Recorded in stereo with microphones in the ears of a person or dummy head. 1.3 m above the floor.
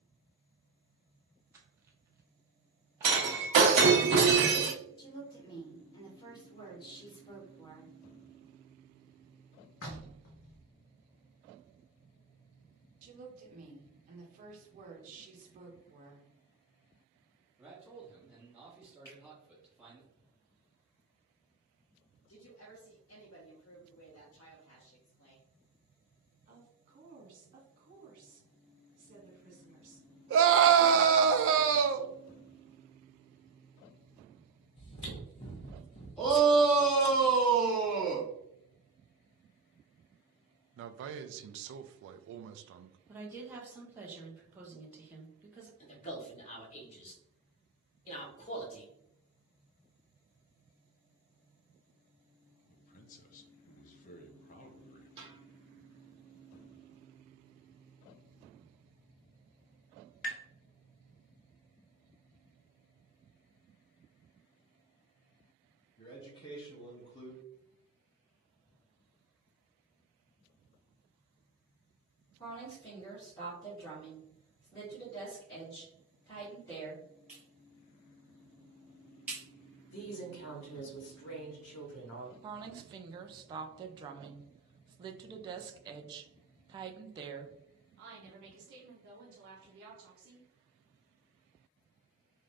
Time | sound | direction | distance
1.5 | crushing | 20° right (ahead or behind) | 1.0 m
3.0 | breaking glass | 35° right (ahead or behind) | 1.0 m
5.0 | a woman speaking | 20° left (ahead or behind) | 1.5 m
9.8 | knocking | 75° left (ahead or behind) | 1.0 m
13.0 | a woman speaking | 45° right (ahead or behind) | 1.3 m
17.6 | a man speaking | 10° right (ahead or behind) | 1.9 m
19.1 | a finger snap | 15° left (ahead or behind) | 1.9 m
22.3 | a woman speaking | 70° left (ahead or behind) | 0.9 m
26.5 | a woman speaking | 45° right (ahead or behind) | 1.9 m
30.3 | a scream | 65° right (ahead or behind) | 0.5 m
34.8 | chewing | 35° left (ahead or behind) | 0.7 m
36.2 | a shout | 5° right (ahead or behind) | 1.9 m
40.8 | a man speaking | 65° right (ahead or behind) | 0.5 m
43.1 | a woman speaking | 15° right (ahead or behind) | 1.0 m
45.8 | a man speaking | 35° left (ahead or behind) | 1.2 m
52.7 | a man speaking | 40° left (ahead or behind) | 0.6 m
55.2 | a snare drum | 35° right (ahead or behind) | 1.6 m
60.2 | tapping | 40° left (ahead or behind) | 0.5 m
66.0 | a man speaking | 25° left (ahead or behind) | 1.0 m
72.4 | a woman speaking | 15° left (ahead or behind) | 1.5 m
77.3 | a clap | 10° right (ahead or behind) | 1.4 m
79.9 | a woman speaking | 75° left (ahead or behind) | 1.1 m
82.4 | a woman speaking | 25° right (ahead or behind) | 0.6 m
88.0 | a woman speaking | 65° right (ahead or behind) | 1.0 m